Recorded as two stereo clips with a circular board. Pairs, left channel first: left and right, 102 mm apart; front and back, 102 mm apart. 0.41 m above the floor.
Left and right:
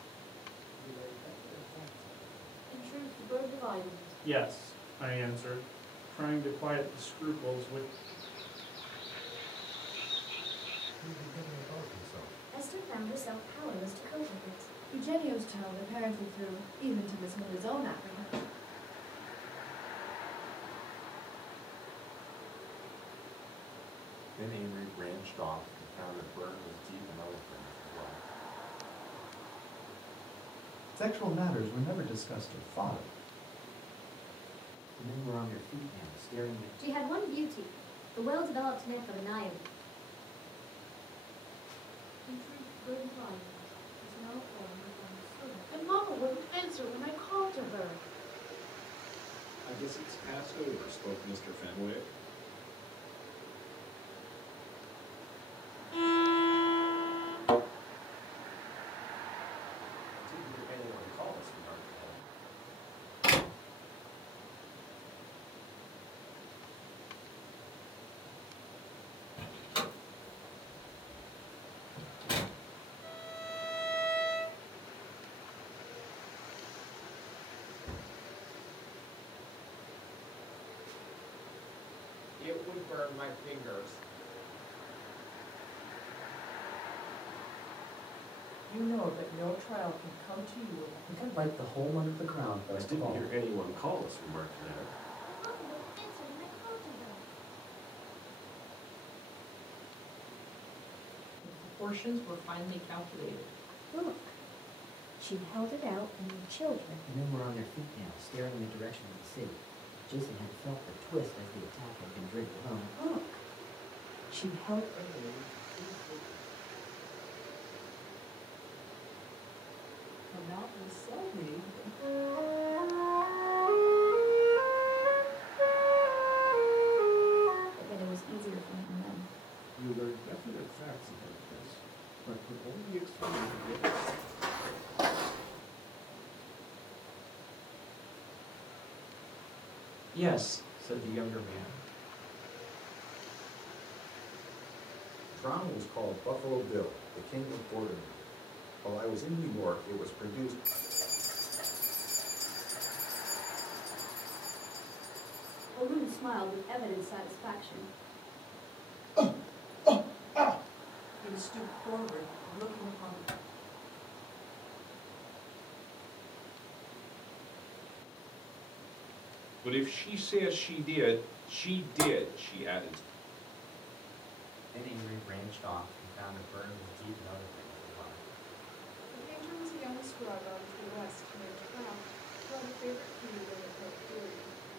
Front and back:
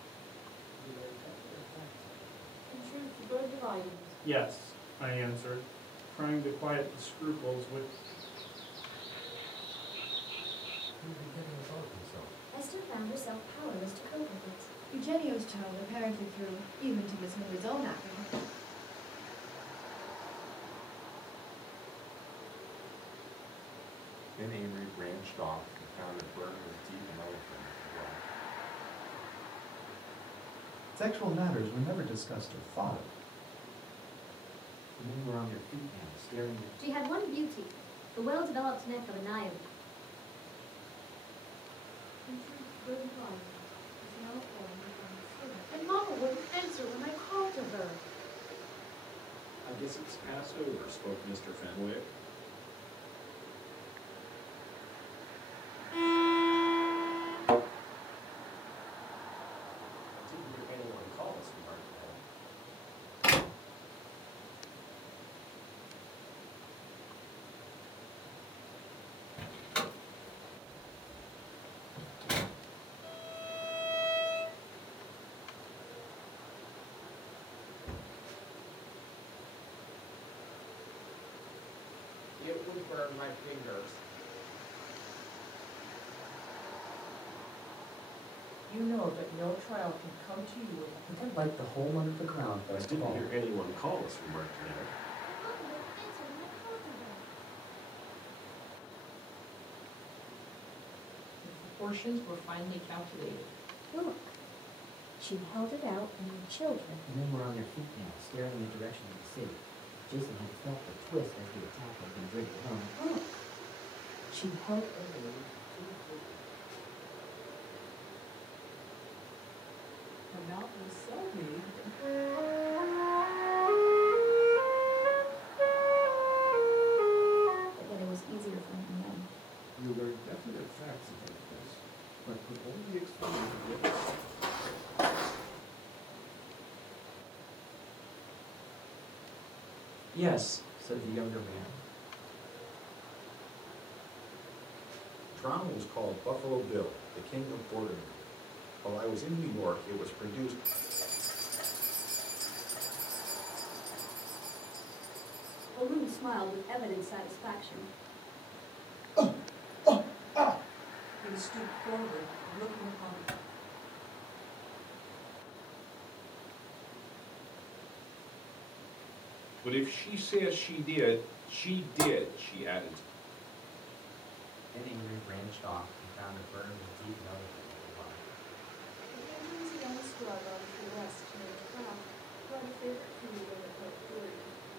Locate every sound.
0.8 s a man speaking: 35° left, 2.5 m
2.7 s a woman speaking: 160° right, 0.8 m
4.2 s a man speaking: 10° right, 0.9 m
7.9 s a bird: 15° left, 1.9 m
11.0 s a man speaking: straight ahead, 2.5 m
12.5 s a woman speaking: 30° right, 1.6 m
14.9 s a woman speaking: 115° right, 1.0 m
18.3 s a snare drum: 10° left, 0.9 m
24.4 s a man speaking: 125° right, 1.1 m
31.0 s a man speaking: 120° left, 1.1 m
35.0 s a man speaking: 60° left, 0.9 m
36.8 s a woman speaking: 65° left, 1.7 m
42.3 s a woman speaking: 45° left, 2 m
45.7 s a woman speaking: 55° left, 1.5 m
49.6 s a man speaking: 40° right, 1.5 m
55.9 s a violin: 70° left, 0.5 m
57.5 s a thud: 115° left, 0.9 m
60.1 s a man speaking: 30° right, 1.6 m
63.2 s a door slam: 65° left, 1.4 m
69.4 s a door slam: 80° left, 1.2 m
73.0 s a violin: 10° left, 1.7 m
77.9 s a cupboard door: 40° right, 1.8 m
82.4 s a woman speaking: 5° right, 1.1 m
88.7 s a woman speaking: 75° left, 1.1 m
91.1 s a man speaking: 35° right, 1.6 m
92.7 s a man speaking: 70° right, 0.7 m
95.3 s a woman speaking: 30° right, 1.4 m
101.4 s a woman speaking: 25° left, 1.5 m
103.9 s a woman speaking: 25° right, 1.8 m
107.1 s a man speaking: 175° left, 1.2 m
113.0 s a woman speaking: 10° left, 1.8 m
114.9 s a man speaking: 35° right, 1.6 m
120.3 s a woman speaking: 70° right, 1.0 m
122.0 s a flute: 130° right, 0.5 m
127.8 s a woman speaking: 35° right, 0.8 m
129.8 s a man speaking: 55° left, 1.6 m
133.2 s footsteps: 25° left, 1.5 m; by 135.6 s 100° right, 0.8 m
140.1 s a man speaking: 160° left, 0.9 m
145.3 s a man speaking: 95° left, 1.1 m
150.7 s keys jangling: 35° right, 1.2 m
155.8 s a woman speaking: 135° right, 1.0 m
159.2 s a shout: 15° left, 1.7 m
161.2 s a woman speaking: 15° right, 1.5 m
163.3 s a clap: 115° left, 1.0 m
169.6 s a man speaking: 25° right, 0.7 m
172.0 s tapping: straight ahead, 2 m
174.7 s a man speaking: 15° right, 2 m
179.1 s a woman speaking: 160° left, 0.8 m